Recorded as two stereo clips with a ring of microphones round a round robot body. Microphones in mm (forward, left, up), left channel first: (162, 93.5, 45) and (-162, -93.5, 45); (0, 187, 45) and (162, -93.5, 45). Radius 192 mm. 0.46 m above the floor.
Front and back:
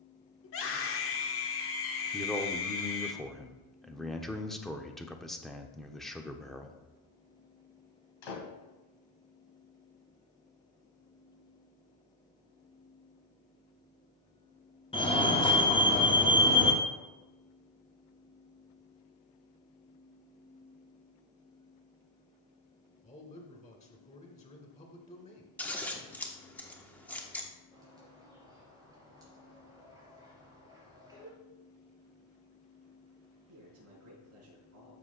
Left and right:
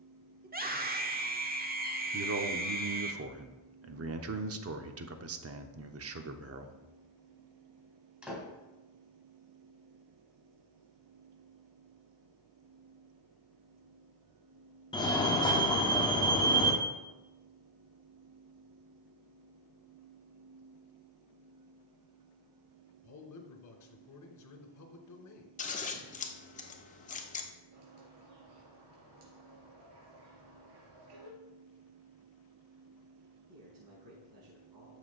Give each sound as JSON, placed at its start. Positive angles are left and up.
{"t": 0.4, "sound": "a scream", "azimuth_deg": -10, "distance_m": 1.5}
{"t": 2.1, "sound": "a man speaking", "azimuth_deg": -60, "distance_m": 1.0}
{"t": 8.2, "sound": "a door slam", "azimuth_deg": 25, "distance_m": 3.0}
{"t": 14.9, "sound": "a fire alarm", "azimuth_deg": 75, "distance_m": 1.6}
{"t": 23.0, "sound": "a man speaking", "azimuth_deg": 100, "distance_m": 2.0}
{"t": 25.6, "sound": "scissors", "azimuth_deg": 110, "distance_m": 1.3}
{"t": 27.7, "sound": "a bird", "azimuth_deg": -70, "distance_m": 3.5}
{"t": 33.5, "sound": "a man speaking", "azimuth_deg": -95, "distance_m": 4.5}